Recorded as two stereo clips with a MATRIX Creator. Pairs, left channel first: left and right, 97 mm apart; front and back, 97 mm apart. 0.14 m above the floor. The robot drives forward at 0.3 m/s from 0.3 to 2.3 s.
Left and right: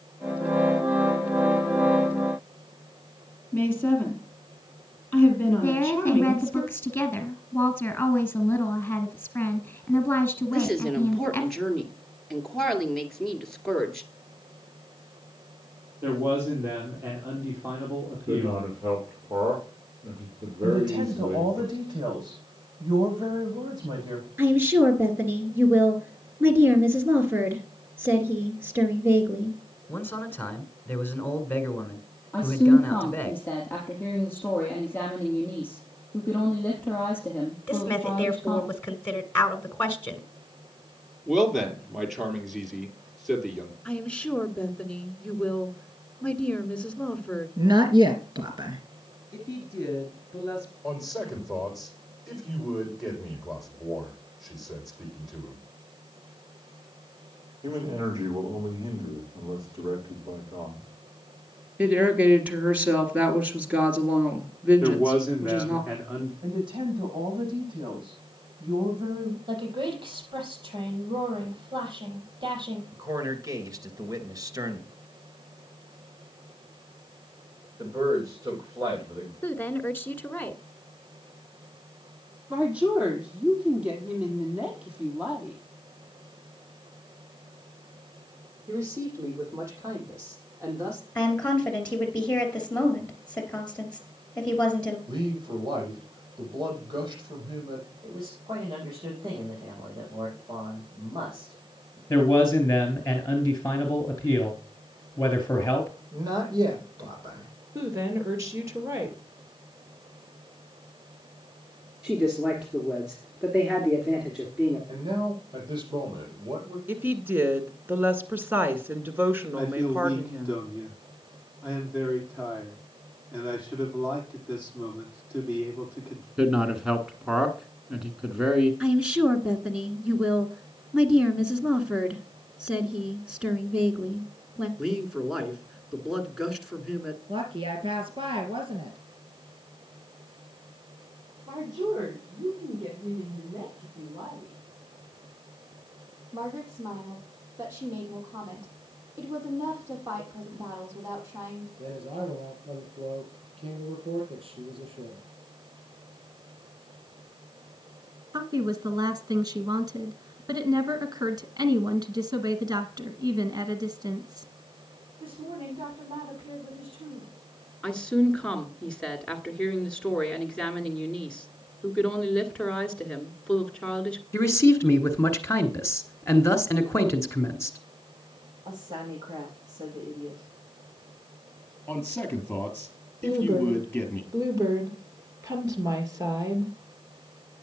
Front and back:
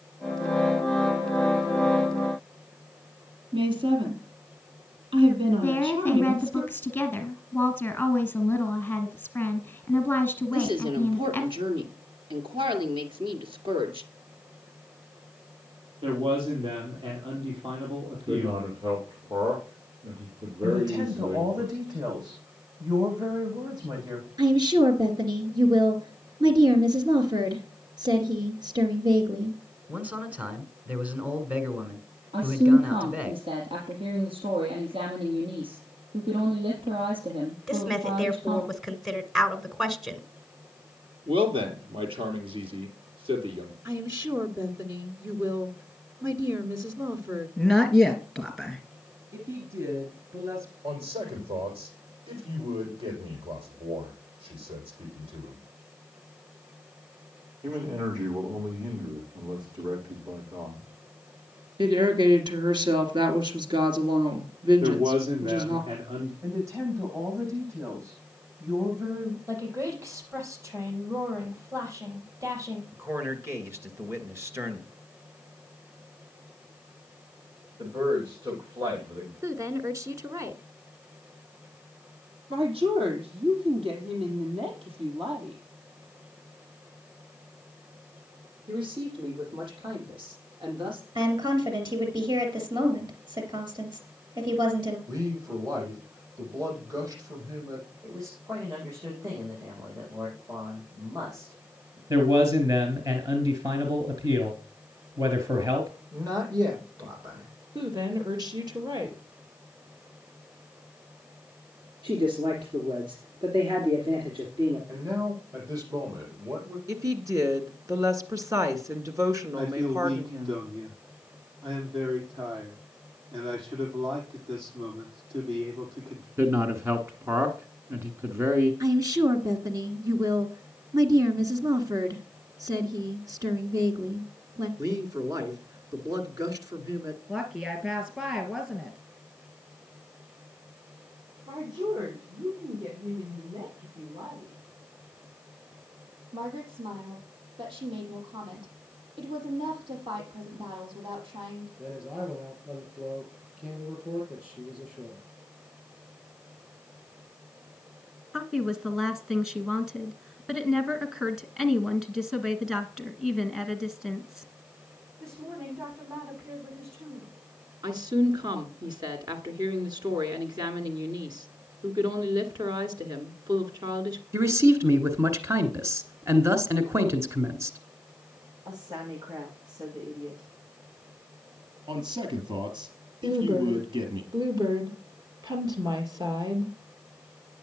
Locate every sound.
3.5 s a woman speaking: 160° left, 4.5 m
5.6 s a woman speaking: 50° left, 1.5 m
10.5 s a woman speaking: 175° left, 2 m
16.0 s a man speaking: 160° right, 4.5 m
18.3 s a man speaking: 145° right, 3.5 m
20.6 s a woman speaking: 135° right, 10 m
24.4 s a woman speaking: 150° right, 2.5 m
29.9 s a man speaking: 130° left, 1.5 m
32.3 s a woman speaking: 160° left, 6 m
37.7 s a woman speaking: 105° left, 1.4 m
41.3 s a man speaking: straight behind, 2.5 m
43.9 s a woman speaking: 160° left, 1.6 m
47.6 s a man speaking: 95° right, 2.5 m
49.3 s a woman speaking: 145° left, 1.8 m
50.8 s a man speaking: straight behind, 6.5 m
57.6 s a man speaking: 140° right, 9.5 m
61.8 s a woman speaking: 165° right, 2.5 m
64.8 s a man speaking: 170° right, 5 m
66.4 s a woman speaking: 125° right, 8.5 m
69.5 s a woman speaking: 120° right, 4.5 m
72.9 s a man speaking: 125° right, 2 m
77.8 s a man speaking: 145° right, 9.5 m
79.4 s a woman speaking: 145° left, 1.3 m
82.5 s a woman speaking: 165° right, 4 m
88.7 s a man speaking: 150° right, 6.5 m
91.2 s a woman speaking: 165° left, 3 m
95.1 s a man speaking: 130° right, 6 m
98.0 s a man speaking: 130° right, 6 m
102.1 s a man speaking: 150° left, 2.0 m
106.1 s a man speaking: 135° right, 5 m
107.8 s a woman speaking: 145° right, 3 m
112.0 s a man speaking: 170° right, 3 m
114.9 s a man speaking: 130° right, 6 m
116.9 s a woman speaking: 150° right, 1.6 m
119.5 s a man speaking: 165° right, 7 m
126.4 s a man speaking: 165° right, 1.3 m
128.8 s a woman speaking: 165° right, 1.7 m
134.8 s a man speaking: 175° right, 2 m
137.3 s a woman speaking: 100° right, 2.5 m
141.5 s a woman speaking: 140° right, 5.5 m
146.3 s a woman speaking: 155° right, 5.5 m
151.8 s a man speaking: 105° right, 5 m
158.3 s a woman speaking: 95° right, 1.5 m
165.2 s a woman speaking: 115° right, 8.5 m
167.8 s a woman speaking: 165° left, 1.7 m
174.3 s a man speaking: 135° left, 1.5 m
178.7 s a woman speaking: 135° right, 9.5 m
181.9 s a man speaking: 160° left, 3 m
183.2 s a woman speaking: 140° right, 3 m